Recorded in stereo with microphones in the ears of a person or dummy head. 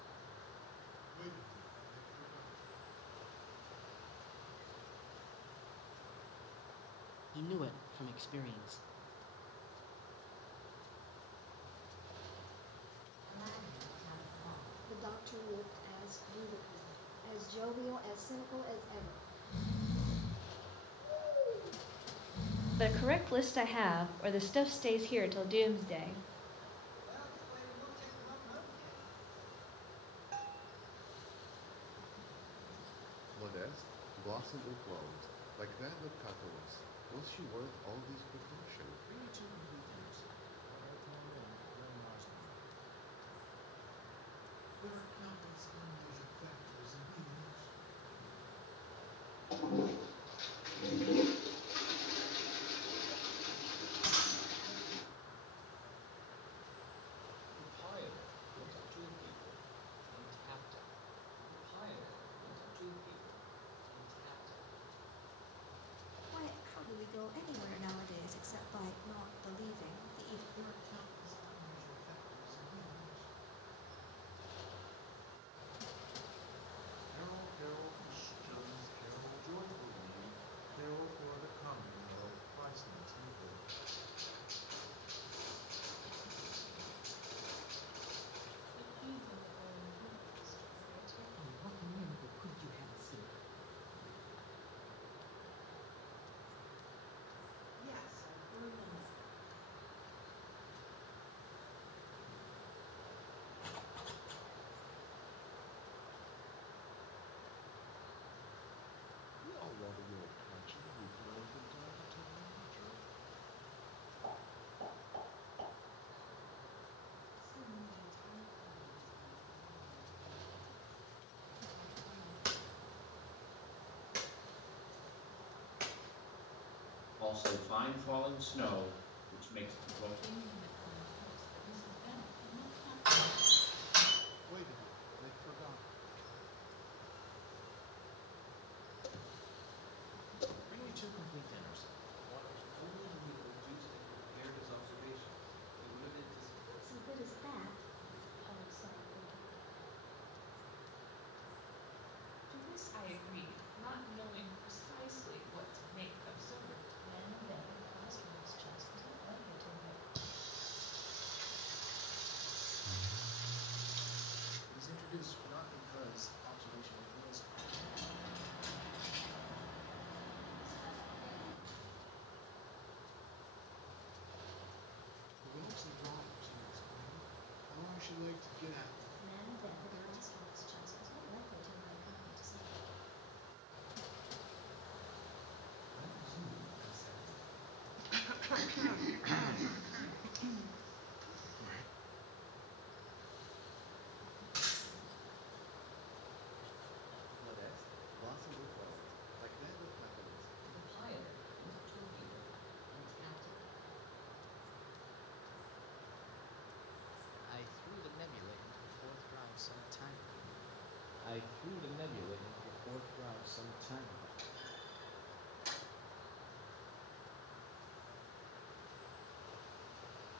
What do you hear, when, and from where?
1.1 s a man speaking: 75° right (ahead or behind), 4 m
7.3 s a man speaking: 40° left (ahead or behind), 0.6 m
13.3 s a woman speaking: 85° right, 4.5 m
14.9 s a woman speaking: 20° right (ahead or behind), 0.9 m
18.9 s snoring: 75° left (ahead or behind), 1.4 m
22.8 s a woman speaking: 5° right (ahead or behind), 0.9 m
27.0 s a man speaking: 75° right (ahead or behind), 4 m
30.3 s a bell: 45° right (ahead or behind), 0.7 m
33.4 s a man speaking: 15° right (ahead or behind), 0.9 m
39.1 s a man speaking: 60° right (ahead or behind), 0.7 m
44.8 s a man speaking: 45° right (ahead or behind), 3 m
49.5 s a toilet flushing: 50° left (ahead or behind), 1.4 m
54.0 s breaking glass: 60° right (ahead or behind), 3 m
57.5 s a man speaking: 25° right (ahead or behind), 1.5 m
61.4 s a man speaking: 80° right, 4 m
66.3 s a woman speaking: 65° left (ahead or behind), 1.3 m
70.5 s a man speaking: 65° right (ahead or behind), 1.9 m
77.1 s a man speaking: 80° right, 1.4 m
83.7 s a gunshot: 50° right (ahead or behind), 5.5 m
88.8 s a woman speaking: 80° right, 3 m
91.4 s a man speaking: 20° right (ahead or behind), 1.0 m
97.8 s a woman speaking: 35° right (ahead or behind), 2.5 m
103.6 s a zipper: 10° left (ahead or behind), 1.2 m
109.4 s a man speaking: 25° left (ahead or behind), 0.9 m
114.2 s a pop: 65° right (ahead or behind), 3 m
117.4 s a woman speaking: 60° right (ahead or behind), 5 m
122.5 s hammering: 50° right (ahead or behind), 1.5 m
127.2 s a man speaking: 45° left (ahead or behind), 3 m
130.2 s a woman speaking: 50° left (ahead or behind), 2.5 m
133.1 s a door slam: 80° right, 4.5 m
134.5 s a man speaking: 20° right (ahead or behind), 0.7 m
139.0 s a whoosh: 65° left (ahead or behind), 1.4 m
140.7 s a man speaking: 25° left (ahead or behind), 1.1 m
142.6 s a man speaking: 85° right, 4 m
146.7 s a woman speaking: 20° right (ahead or behind), 1.3 m
152.5 s a woman speaking: 15° left (ahead or behind), 2.5 m
157.0 s a woman speaking: 40° right (ahead or behind), 2 m
160.2 s singing: 65° right (ahead or behind), 1.1 m
164.7 s a man speaking: 75° left (ahead or behind), 1.5 m
167.5 s a dropped coin: 10° left (ahead or behind), 1.5 m
171.7 s an explosion: 25° right (ahead or behind), 1.0 m
175.4 s a man speaking: 55° right (ahead or behind), 1.0 m
179.2 s a woman speaking: 60° right (ahead or behind), 1.9 m
185.9 s a man speaking: 60° right (ahead or behind), 5 m
188.0 s throat clearing: 60° right (ahead or behind), 0.7 m
194.5 s breaking glass: 75° right (ahead or behind), 3.5 m
197.4 s a man speaking: 35° right (ahead or behind), 1.0 m
200.6 s a man speaking: 65° right (ahead or behind), 4.5 m
207.4 s a man speaking: 55° left (ahead or behind), 0.6 m
211.2 s a man speaking: 10° right (ahead or behind), 0.8 m
214.4 s a clunk: 50° right (ahead or behind), 5 m